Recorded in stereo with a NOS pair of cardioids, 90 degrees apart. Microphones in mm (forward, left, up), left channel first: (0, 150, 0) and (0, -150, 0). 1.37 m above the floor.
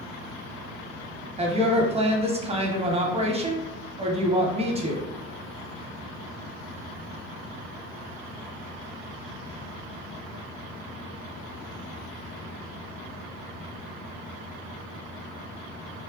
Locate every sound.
1.4 s a woman speaking: 20° right, 0.6 m